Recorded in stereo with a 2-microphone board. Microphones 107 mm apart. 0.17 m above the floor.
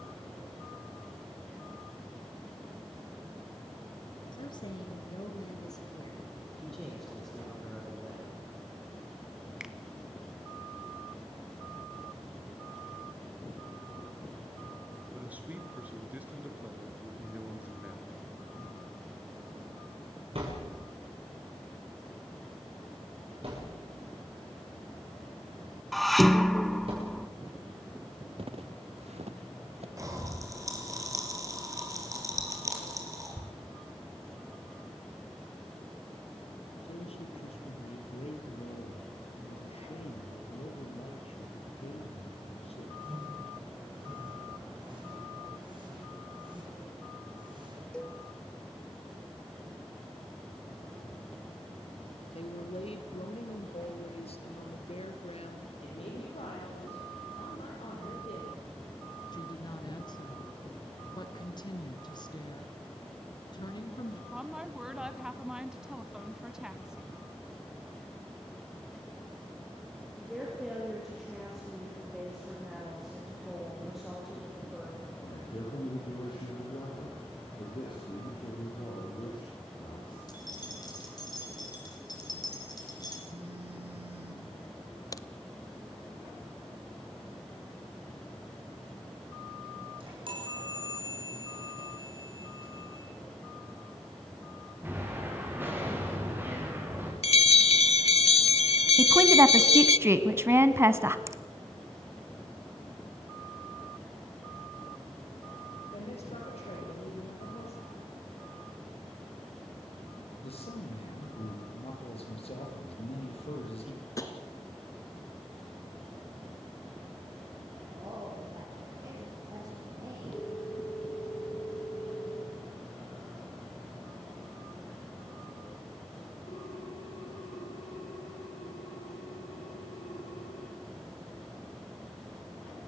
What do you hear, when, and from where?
4.3 s a woman speaking: 45° left (ahead or behind), 3 m; by 6.3 s 35° left (ahead or behind), 4 m
6.6 s a man speaking: 5° left (ahead or behind), 6 m
9.6 s a finger snap: 5° right (ahead or behind), 1.5 m
15.1 s a man speaking: 15° right (ahead or behind), 3.5 m
20.4 s a thud: 60° right (ahead or behind), 9.5 m
25.9 s dishes clattering: centre (ahead or behind), 1.1 m
28.4 s footsteps: 55° right (ahead or behind), 0.5 m; by 29.9 s 85° right, 1.7 m
30.0 s a pop: 30° right (ahead or behind), 4.5 m
36.8 s a man speaking: 70° left (ahead or behind), 4.5 m
43.0 s a whoosh: 45° right (ahead or behind), 6.5 m
47.9 s a cowbell: 10° left (ahead or behind), 2 m
52.3 s a woman speaking: 70° left (ahead or behind), 3 m
55.8 s a woman speaking: 70° left (ahead or behind), 8 m
59.3 s a woman speaking: 45° left (ahead or behind), 2.5 m
64.3 s a woman speaking: 5° right (ahead or behind), 1.0 m
70.2 s a woman speaking: centre (ahead or behind), 5 m
75.2 s a man speaking: 45° left (ahead or behind), 6 m
80.3 s keys jangling: 40° left (ahead or behind), 5.5 m
83.3 s a phone buzzing: 70° right (ahead or behind), 7.5 m
85.1 s a crack: 35° left (ahead or behind), 0.7 m
90.0 s a chime: 50° right (ahead or behind), 7 m
94.8 s an explosion: 20° right (ahead or behind), 7 m
97.2 s a bell: 75° left (ahead or behind), 0.6 m
99.0 s a woman speaking: 25° right (ahead or behind), 1.3 m
101.3 s a finger snap: 30° right (ahead or behind), 0.9 m
105.9 s a woman speaking: 80° left, 8.5 m
110.4 s a man speaking: 70° left (ahead or behind), 6 m
114.2 s tapping: 30° left (ahead or behind), 2.5 m
117.9 s a woman speaking: 35° right (ahead or behind), 7 m
120.3 s a phone ringing: 10° left (ahead or behind), 3 m
126.5 s a ringtone: 80° left, 7.5 m